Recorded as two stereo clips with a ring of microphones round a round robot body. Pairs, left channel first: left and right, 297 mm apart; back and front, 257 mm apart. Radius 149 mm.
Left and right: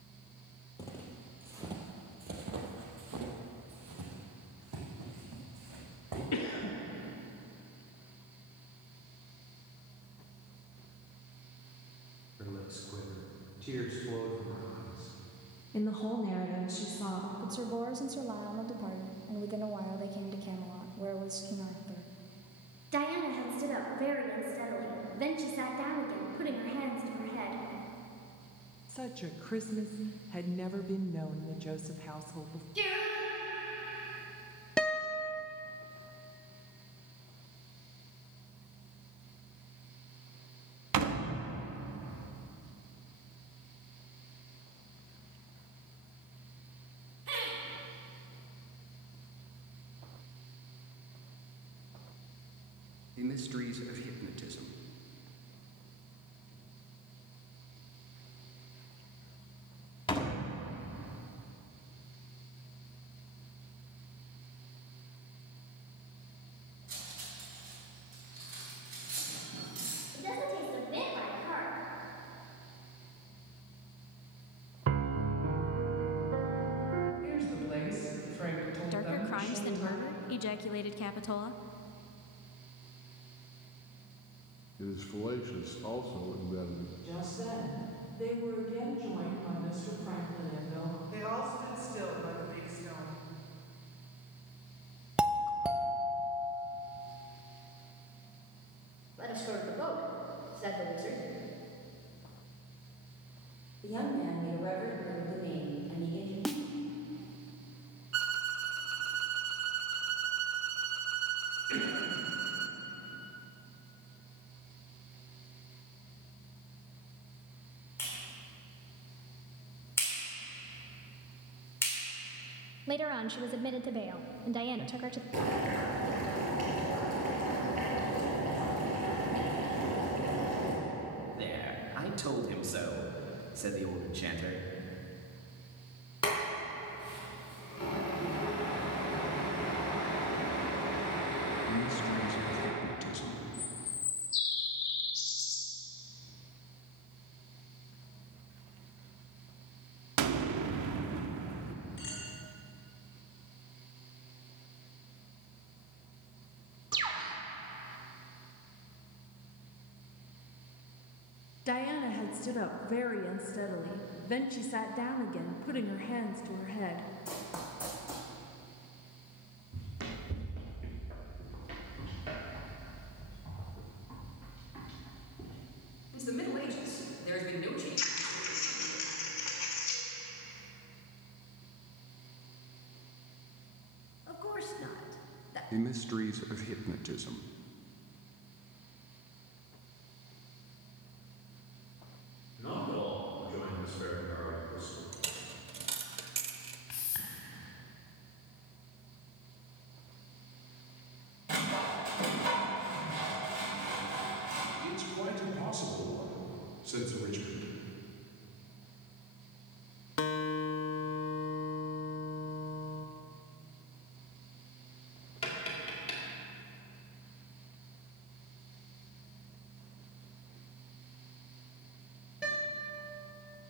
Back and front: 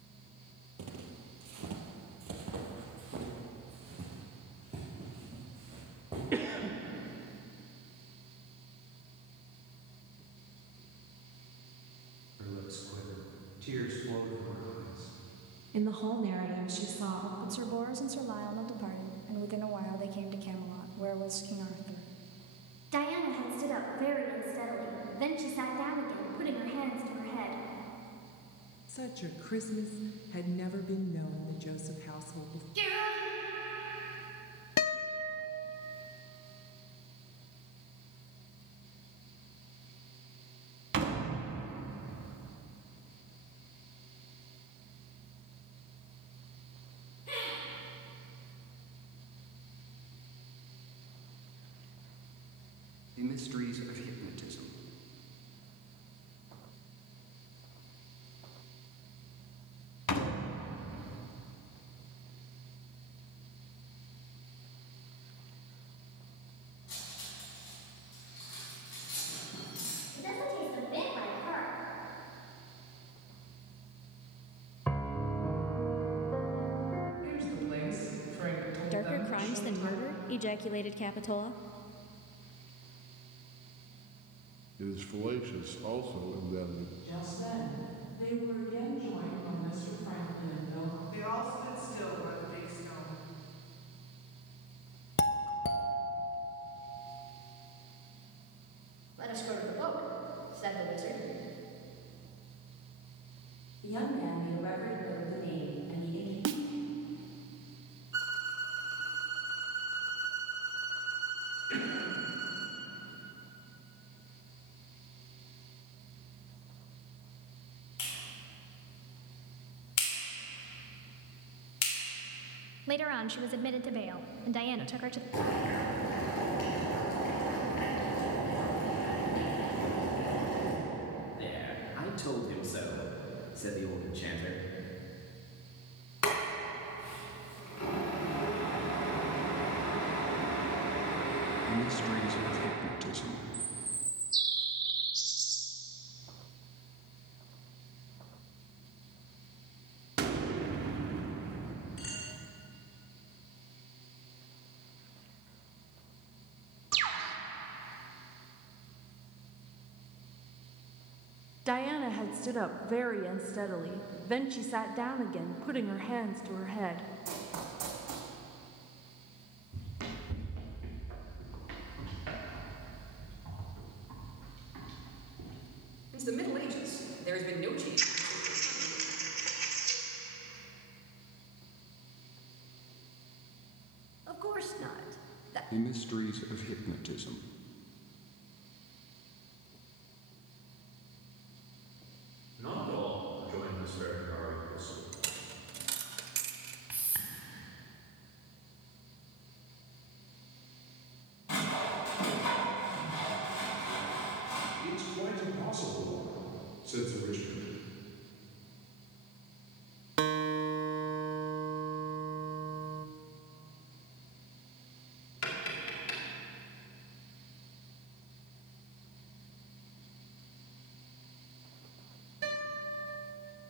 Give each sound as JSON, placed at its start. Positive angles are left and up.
{"t": 0.8, "sound": "footsteps", "azimuth_deg": 15, "distance_m": 1.8}
{"t": 6.3, "sound": "a cough", "azimuth_deg": 80, "distance_m": 1.1}
{"t": 12.4, "sound": "a man speaking", "azimuth_deg": -5, "distance_m": 1.9}
{"t": 15.7, "sound": "a woman speaking", "azimuth_deg": 10, "distance_m": 1.1}
{"t": 17.4, "sound": "a woman speaking", "azimuth_deg": -15, "distance_m": 0.9}
{"t": 22.9, "sound": "a woman speaking", "azimuth_deg": -30, "distance_m": 1.9}
{"t": 28.9, "sound": "a woman speaking", "azimuth_deg": 175, "distance_m": 0.7}
{"t": 32.8, "sound": "singing", "azimuth_deg": 0, "distance_m": 4.0}
{"t": 34.8, "sound": "a guitar", "azimuth_deg": 175, "distance_m": 0.6}
{"t": 40.9, "sound": "a door slam", "azimuth_deg": -55, "distance_m": 1.3}
{"t": 47.3, "sound": "laughter", "azimuth_deg": -115, "distance_m": 2.0}
{"t": 53.2, "sound": "a man speaking", "azimuth_deg": -35, "distance_m": 1.2}
{"t": 60.1, "sound": "a door slam", "azimuth_deg": 165, "distance_m": 1.4}
{"t": 66.9, "sound": "cutlery clinking", "azimuth_deg": -155, "distance_m": 5.0}
{"t": 70.1, "sound": "a woman speaking", "azimuth_deg": -160, "distance_m": 4.0}
{"t": 74.9, "sound": "a piano", "azimuth_deg": -100, "distance_m": 0.8}
{"t": 77.2, "sound": "a woman speaking", "azimuth_deg": 0, "distance_m": 5.0}
{"t": 78.9, "sound": "a woman speaking", "azimuth_deg": 120, "distance_m": 0.5}
{"t": 84.8, "sound": "a man speaking", "azimuth_deg": 20, "distance_m": 0.8}
{"t": 87.0, "sound": "a woman speaking", "azimuth_deg": 180, "distance_m": 2.5}
{"t": 91.1, "sound": "a woman speaking", "azimuth_deg": -170, "distance_m": 3.5}
{"t": 95.2, "sound": "a doorbell", "azimuth_deg": -175, "distance_m": 0.7}
{"t": 99.2, "sound": "a woman speaking", "azimuth_deg": -5, "distance_m": 3.5}
{"t": 103.8, "sound": "a woman speaking", "azimuth_deg": 165, "distance_m": 2.5}
{"t": 106.5, "sound": "a snare drum", "azimuth_deg": 0, "distance_m": 0.9}
{"t": 108.1, "sound": "a violin", "azimuth_deg": -75, "distance_m": 0.8}
{"t": 111.7, "sound": "a cough", "azimuth_deg": -130, "distance_m": 4.5}
{"t": 118.0, "sound": "a clap", "azimuth_deg": 170, "distance_m": 3.5}
{"t": 122.9, "sound": "a woman speaking", "azimuth_deg": -15, "distance_m": 0.6}
{"t": 125.3, "sound": "boiling", "azimuth_deg": -155, "distance_m": 4.0}
{"t": 131.3, "sound": "a man speaking", "azimuth_deg": -125, "distance_m": 1.7}
{"t": 136.2, "sound": "boiling", "azimuth_deg": 165, "distance_m": 4.5}
{"t": 141.7, "sound": "a man speaking", "azimuth_deg": 90, "distance_m": 1.0}
{"t": 143.5, "sound": "a bird", "azimuth_deg": 75, "distance_m": 1.7}
{"t": 150.2, "sound": "an explosion", "azimuth_deg": -60, "distance_m": 0.8}
{"t": 152.0, "sound": "a clink", "azimuth_deg": 145, "distance_m": 3.5}
{"t": 156.9, "sound": "a bird", "azimuth_deg": -15, "distance_m": 0.8}
{"t": 161.7, "sound": "a woman speaking", "azimuth_deg": 80, "distance_m": 0.7}
{"t": 167.2, "sound": "running footsteps", "azimuth_deg": 5, "distance_m": 3.0}
{"t": 169.7, "sound": "running footsteps", "azimuth_deg": -45, "distance_m": 3.0}
{"t": 176.1, "sound": "a man speaking", "azimuth_deg": 45, "distance_m": 2.5}
{"t": 178.0, "sound": "scissors", "azimuth_deg": 50, "distance_m": 2.0}
{"t": 184.3, "sound": "a woman speaking", "azimuth_deg": 35, "distance_m": 1.2}
{"t": 185.7, "sound": "a man speaking", "azimuth_deg": -155, "distance_m": 0.6}
{"t": 192.6, "sound": "a man speaking", "azimuth_deg": 30, "distance_m": 3.0}
{"t": 195.1, "sound": "a dropped coin", "azimuth_deg": -30, "distance_m": 0.7}
{"t": 196.9, "sound": "a whoosh", "azimuth_deg": 85, "distance_m": 2.0}
{"t": 201.5, "sound": "sawing", "azimuth_deg": -155, "distance_m": 4.5}
{"t": 204.8, "sound": "a man speaking", "azimuth_deg": -60, "distance_m": 2.5}
{"t": 210.2, "sound": "a guitar", "azimuth_deg": 45, "distance_m": 0.8}
{"t": 215.4, "sound": "tapping", "azimuth_deg": 160, "distance_m": 2.5}
{"t": 222.4, "sound": "a guitar", "azimuth_deg": -5, "distance_m": 4.0}